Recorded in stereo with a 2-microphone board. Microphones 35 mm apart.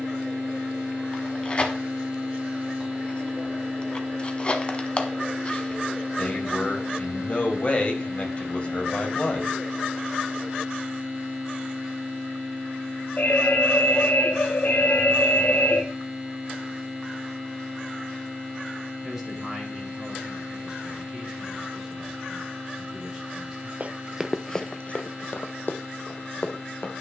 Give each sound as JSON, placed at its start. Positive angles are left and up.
{"t": 1.1, "sound": "tearing paper", "side_deg": 30, "distance_m": 1.2}
{"t": 6.2, "sound": "a man speaking", "side_deg": 35, "distance_m": 2.5}
{"t": 13.2, "sound": "an alarm", "side_deg": 65, "distance_m": 1.3}
{"t": 19.0, "sound": "a man speaking", "side_deg": -10, "distance_m": 7.0}
{"t": 23.8, "sound": "running footsteps", "side_deg": -40, "distance_m": 0.6}